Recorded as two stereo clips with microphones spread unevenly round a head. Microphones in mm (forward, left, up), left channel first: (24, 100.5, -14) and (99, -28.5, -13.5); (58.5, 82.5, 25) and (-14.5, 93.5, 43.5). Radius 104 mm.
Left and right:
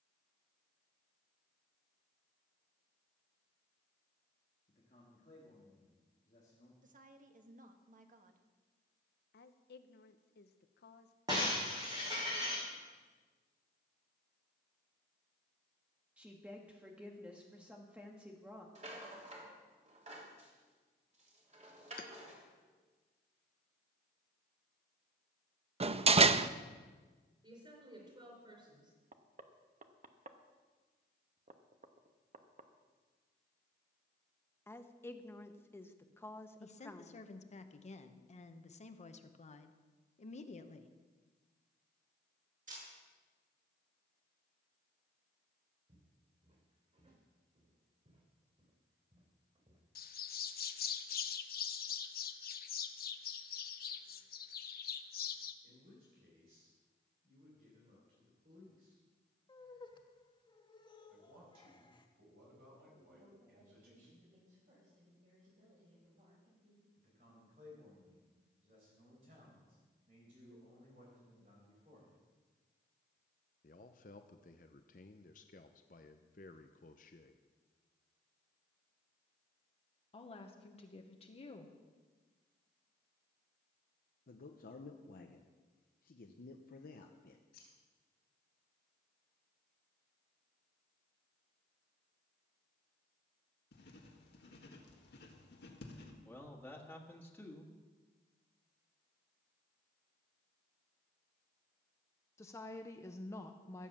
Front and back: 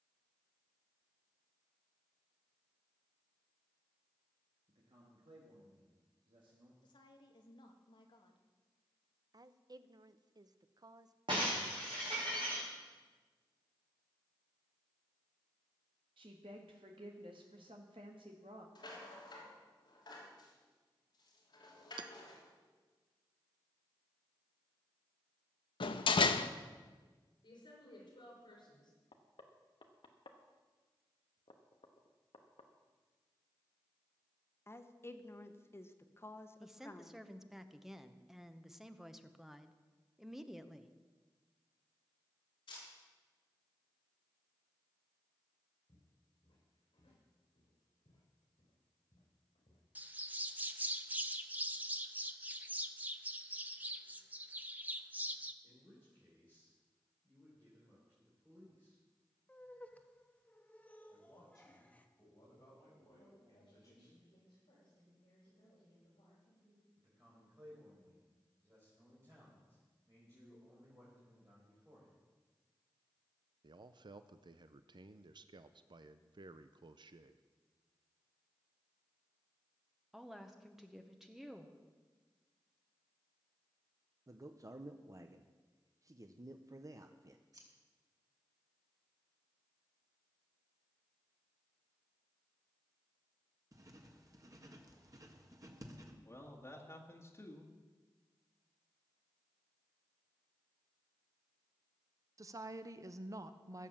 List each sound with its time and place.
4.7 s a man speaking: 175° left, 1.7 m
6.8 s a woman speaking: 30° right, 1.4 m
9.3 s a woman speaking: 135° left, 0.8 m
11.3 s breaking glass: 130° right, 4.5 m
16.2 s a woman speaking: 145° right, 1.3 m
18.8 s a rattle: 20° right, 3.5 m
22.0 s hammering: 170° left, 0.5 m
25.8 s a door slam: 10° right, 0.6 m
27.4 s a woman speaking: 5° right, 4.5 m
29.1 s knocking: 25° right, 1.0 m
34.7 s a woman speaking: 45° left, 1.2 m
36.6 s a woman speaking: 80° left, 1.0 m
42.7 s a camera shutter: 30° right, 7 m
45.9 s footsteps: 20° right, 6.5 m; by 49.9 s 10° right, 5 m
50.0 s a bird: 100° left, 1.0 m
55.6 s a man speaking: 110° right, 3.5 m
59.5 s laughter: 60° left, 1.9 m
61.1 s a man speaking: 70° right, 6.5 m
63.1 s a woman speaking: 30° right, 6.5 m
67.0 s a man speaking: 115° right, 4.5 m
73.6 s a man speaking: 160° left, 0.6 m
80.1 s a woman speaking: 80° left, 1.0 m
84.3 s a man speaking: 125° left, 0.8 m
87.5 s scissors: 145° left, 4 m
93.7 s writing: 130° left, 1.8 m
96.2 s a man speaking: 40° left, 1.6 m
102.4 s a woman speaking: straight behind, 0.6 m